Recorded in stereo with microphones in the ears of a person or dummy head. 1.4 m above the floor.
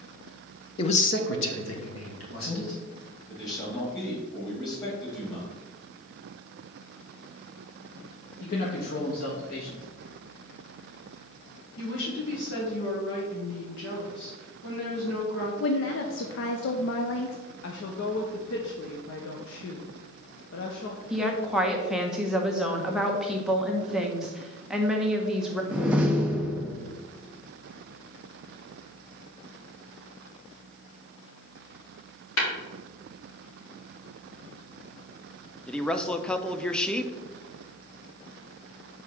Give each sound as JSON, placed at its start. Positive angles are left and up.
{"t": 0.8, "sound": "a man speaking", "side_deg": 35, "distance_m": 0.9}
{"t": 3.3, "sound": "a man speaking", "side_deg": 25, "distance_m": 3.0}
{"t": 8.4, "sound": "a man speaking", "side_deg": 60, "distance_m": 1.4}
{"t": 11.8, "sound": "a woman speaking", "side_deg": 65, "distance_m": 1.6}
{"t": 15.6, "sound": "a woman speaking", "side_deg": 65, "distance_m": 0.6}
{"t": 17.6, "sound": "a woman speaking", "side_deg": 70, "distance_m": 0.8}
{"t": 21.1, "sound": "a woman speaking", "side_deg": -5, "distance_m": 0.9}
{"t": 25.7, "sound": "a door slam", "side_deg": -5, "distance_m": 0.6}
{"t": 32.4, "sound": "tapping", "side_deg": 90, "distance_m": 2.5}
{"t": 35.7, "sound": "a man speaking", "side_deg": 10, "distance_m": 0.6}